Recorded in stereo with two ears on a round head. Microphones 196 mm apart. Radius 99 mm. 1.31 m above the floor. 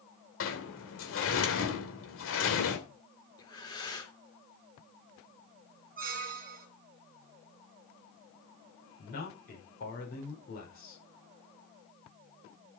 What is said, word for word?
Not a farthing less.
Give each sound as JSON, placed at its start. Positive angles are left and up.
{"t": 0.4, "sound": "a sliding door", "side_deg": 65, "distance_m": 2.0}
{"t": 3.4, "sound": "breathing", "side_deg": 20, "distance_m": 2.5}
{"t": 6.0, "sound": "a squeak", "side_deg": -40, "distance_m": 1.7}
{"t": 9.0, "sound": "a man speaking", "side_deg": 40, "distance_m": 5.5}